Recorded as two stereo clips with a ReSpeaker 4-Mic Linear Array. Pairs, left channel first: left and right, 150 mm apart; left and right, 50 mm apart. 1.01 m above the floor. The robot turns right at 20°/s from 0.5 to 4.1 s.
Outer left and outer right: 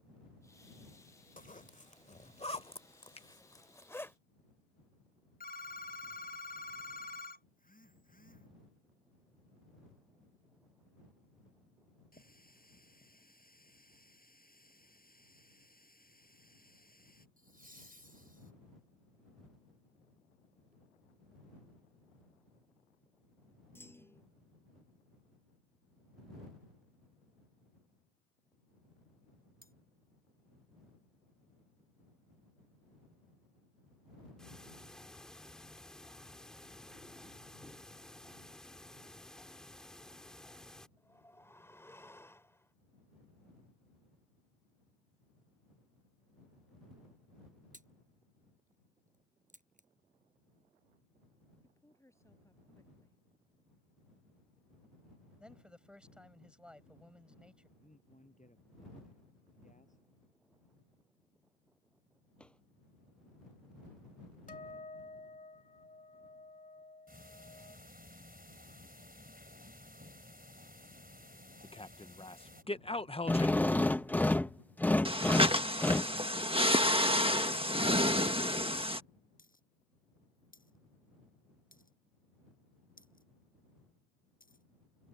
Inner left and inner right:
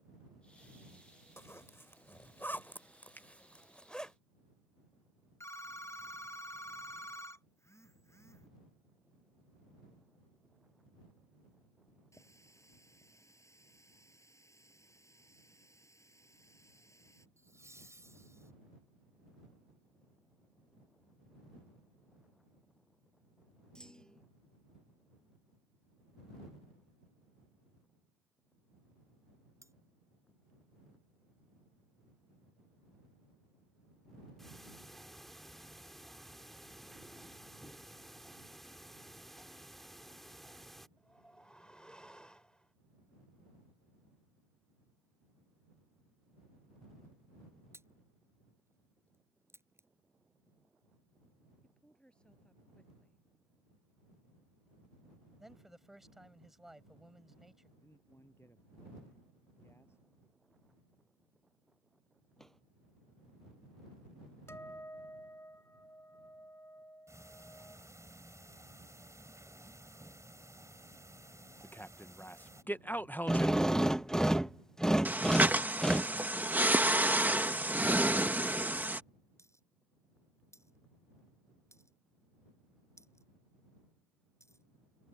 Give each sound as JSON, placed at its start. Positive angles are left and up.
{"t": 1.4, "sound": "a zipper", "side_deg": 60}
{"t": 3.2, "sound": "a finger snap", "side_deg": 40}
{"t": 5.4, "sound": "a phone ringing", "side_deg": 70}
{"t": 7.5, "sound": "a phone buzzing", "side_deg": 70}
{"t": 12.1, "sound": "a running tap", "side_deg": 80}
{"t": 17.4, "sound": "laughter", "side_deg": -70}
{"t": 23.8, "sound": "a clunk", "side_deg": 15}
{"t": 29.6, "sound": "cutlery clinking", "side_deg": -85}
{"t": 34.4, "sound": "ticking", "side_deg": 5}
{"t": 41.0, "sound": "a whoosh", "side_deg": 15}
{"t": 47.7, "sound": "a crack", "side_deg": -60}
{"t": 51.6, "sound": "a woman speaking", "side_deg": 20}
{"t": 55.4, "sound": "a man speaking", "side_deg": -5}
{"t": 57.8, "sound": "a man speaking", "side_deg": 55}
{"t": 62.4, "sound": "a drawer", "side_deg": 5}
{"t": 64.5, "sound": "a guitar", "side_deg": 60}
{"t": 67.1, "sound": "ticking", "side_deg": -80}
{"t": 71.6, "sound": "a man speaking", "side_deg": 40}
{"t": 73.3, "sound": "a drill", "side_deg": 10}
{"t": 75.0, "sound": "breathing", "side_deg": -40}
{"t": 79.4, "sound": "a dropped coin", "side_deg": 70}